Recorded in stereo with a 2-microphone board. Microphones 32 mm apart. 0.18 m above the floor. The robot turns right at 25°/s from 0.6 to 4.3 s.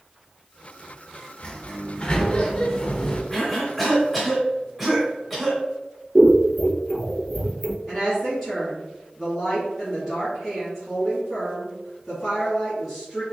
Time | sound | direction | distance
1.4 | a sliding door | 75° left | 0.8 m
3.3 | a cough | 15° left (ahead or behind) | 1.6 m
6.2 | scissors | 45° right (ahead or behind) | 0.6 m
7.9 | a woman speaking | 5° right (ahead or behind) | 2.0 m